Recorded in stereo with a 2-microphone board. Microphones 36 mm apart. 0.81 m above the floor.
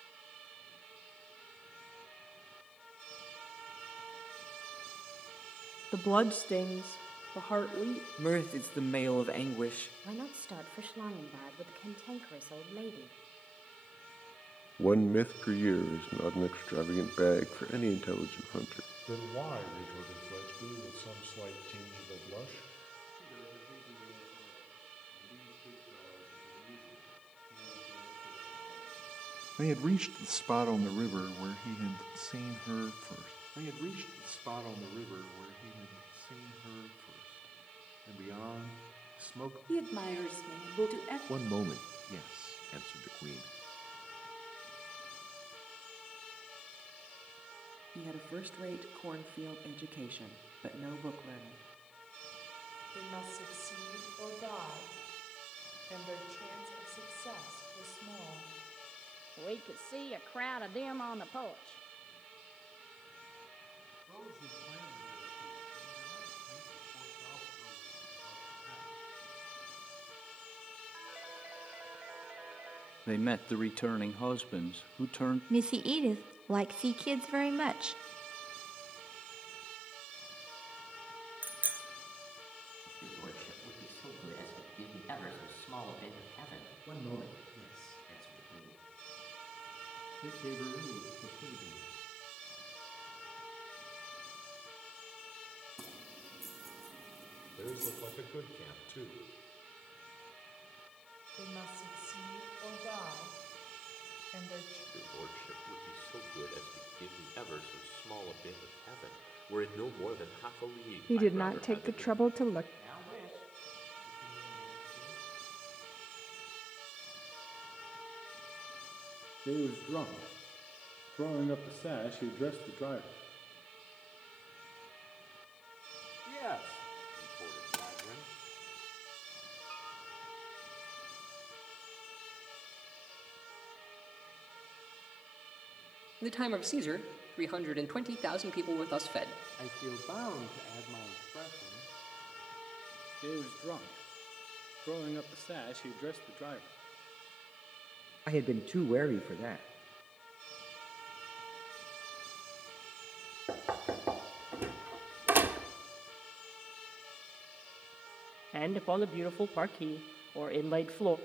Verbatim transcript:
The blood stings, the heart leaps. Mirth is the male of anguish. Why not start for Schlangenbad with a cantankerous old lady? One myth per year is not an extravagant bag for any intelligent hunter. Then why, retorted Fledgeby with some slight tinge of a blush? They had reached the spot on the river where he had seen her first. They had reached the spot on the river where he had seen her first. And beyond, smoke. He admires me and will do everything. One moment, yes, answered the queen. He had a first-rate cornfield education, but no book learning. They must succeed or die, and their chance of success was small. We could see a crowd of them on the porch. Those who planned the dedication They met the returning husbands, who turned. Missy Edith likes sea kids very much. Your lordship would be so good as to give me ever so small a bit of heaven. One moment. Yes, answered the queen. It gave her leave to please. Theirs looked like a good camp, too. They must succeed or die, and their Your lordship would be so good as to give me ever so small a bit of heaven, were it no more than half a league. He did not take the trouble to look. Now wish. He was drunk. Throwing up the sash, he addressed the driver. Yes, reported Gladwin. In the time of Caesar, three hundred twenty thousand people were thus fed. I feel bound to add my expression. He was drunk. Throwing up the sash, he addressed the driver. I had been too wary for that. And upon the beautiful parquet or inlaid floor.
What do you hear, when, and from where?
5.9 s a woman speaking: 25° left (ahead or behind), 0.8 m; by 8.1 s 75° left (ahead or behind), 1.3 m
8.2 s a man speaking: 45° left (ahead or behind), 1.0 m
10.0 s a woman speaking: 40° right (ahead or behind), 1.4 m
14.8 s a man speaking: 50° left (ahead or behind), 0.6 m
19.1 s a man speaking: 45° left (ahead or behind), 4 m
23.2 s a man speaking: 40° left (ahead or behind), 10 m
29.6 s a man speaking: 20° right (ahead or behind), 0.8 m
33.5 s a man speaking: 40° right (ahead or behind), 2.5 m
39.7 s a woman speaking: 45° left (ahead or behind), 2.5 m
41.3 s a man speaking: 25° right (ahead or behind), 0.7 m
48.0 s a woman speaking: 50° right (ahead or behind), 1.6 m
52.9 s a woman speaking: centre (ahead or behind), 4.5 m
59.4 s a woman speaking: 20° left (ahead or behind), 0.5 m
64.1 s a man speaking: 10° right (ahead or behind), 6.5 m
70.9 s a phone ringing: 45° right (ahead or behind), 5.5 m
73.1 s a man speaking: 35° left (ahead or behind), 0.6 m
75.5 s a woman speaking: 25° right (ahead or behind), 0.7 m
81.4 s a bicycle bell: 55° right (ahead or behind), 3 m
82.9 s a man speaking: 80° left, 7.5 m
86.9 s a man speaking: 20° left (ahead or behind), 9.5 m
90.2 s a man speaking: 85° left, 6.5 m
95.8 s keys jangling: centre (ahead or behind), 5 m
97.6 s a man speaking: 60° left (ahead or behind), 3.5 m
101.4 s a woman speaking: 20° right (ahead or behind), 4.5 m
104.9 s a man speaking: 70° left (ahead or behind), 2 m
111.1 s a woman speaking: 25° left (ahead or behind), 0.5 m
112.8 s a man speaking: 25° right (ahead or behind), 8.5 m
119.5 s a man speaking: 55° left (ahead or behind), 1.6 m
126.3 s a man speaking: 65° left (ahead or behind), 1.9 m
127.7 s crumpling: 10° left (ahead or behind), 3.5 m
129.7 s a piano: 65° left (ahead or behind), 4.5 m
136.2 s a man speaking: 15° right (ahead or behind), 1.7 m
139.6 s a man speaking: 40° left (ahead or behind), 2 m
143.2 s a man speaking: 25° left (ahead or behind), 1.0 m
148.3 s a man speaking: 30° right (ahead or behind), 0.7 m
153.5 s knocking: 65° right (ahead or behind), 1.2 m
158.5 s a man speaking: 25° left (ahead or behind), 0.9 m